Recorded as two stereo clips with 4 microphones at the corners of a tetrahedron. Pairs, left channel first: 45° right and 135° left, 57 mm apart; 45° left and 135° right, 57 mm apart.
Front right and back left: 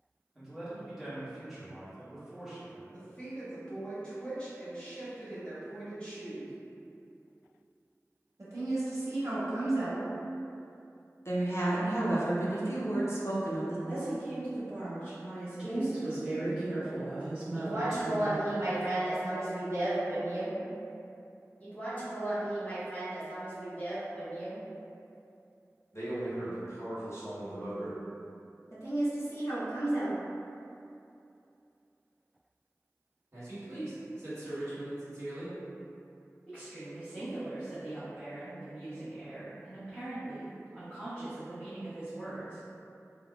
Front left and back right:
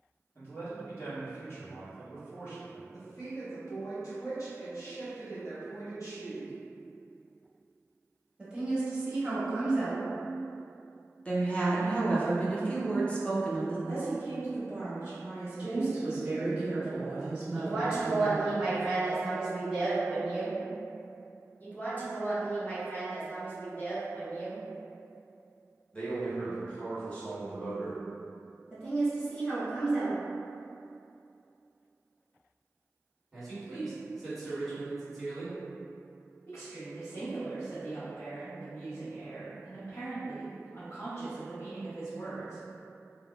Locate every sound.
0.3 s a man speaking: 45° left, 1.0 m
2.9 s a woman speaking: 25° left, 1.1 m
8.4 s a woman speaking: 155° left, 0.9 m
11.2 s a woman speaking: 20° right, 0.6 m
13.9 s a woman speaking: 15° left, 1.2 m
15.6 s a woman speaking: straight behind, 0.9 m
17.5 s a woman speaking: 150° left, 1.0 m
21.6 s a woman speaking: 5° left, 0.7 m
25.9 s a man speaking: 20° right, 0.8 m
28.7 s a woman speaking: 15° right, 1.5 m
33.3 s a man speaking: 130° left, 1.4 m
36.5 s a woman speaking: 30° left, 0.8 m